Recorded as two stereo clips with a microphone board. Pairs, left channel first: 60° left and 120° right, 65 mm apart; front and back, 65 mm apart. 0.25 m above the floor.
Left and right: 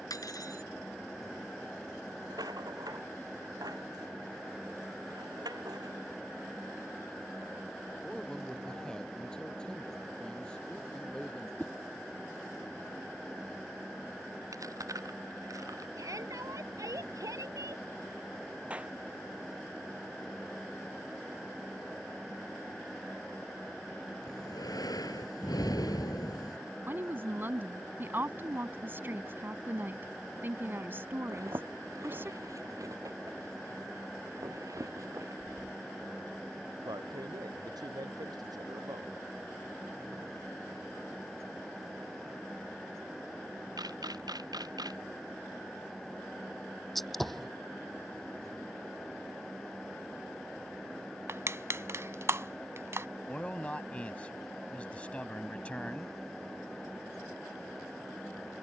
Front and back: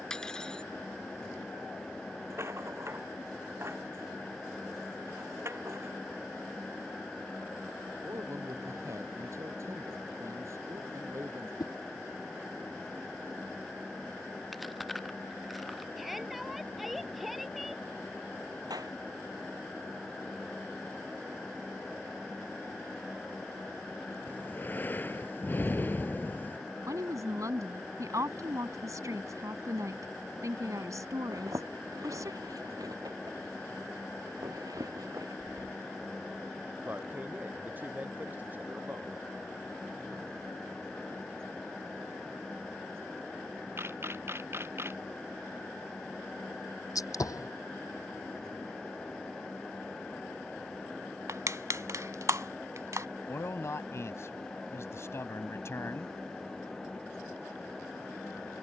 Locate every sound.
0.1 s cutlery clinking: 80° left
2.3 s a rattle: 130° right
8.0 s a man speaking: 135° left
11.6 s a whoosh: 10° right
14.5 s chewing: 90° right
16.0 s a shout: 90° right
18.7 s a clap: 170° left
24.3 s breathing: 60° left
26.9 s a woman speaking: 170° right
31.3 s a zipper: 155° right
36.9 s a man speaking: 115° right
43.8 s a camera shutter: 130° right
47.0 s a gunshot: 25° right
51.3 s crushing: 155° right
53.3 s a man speaking: straight ahead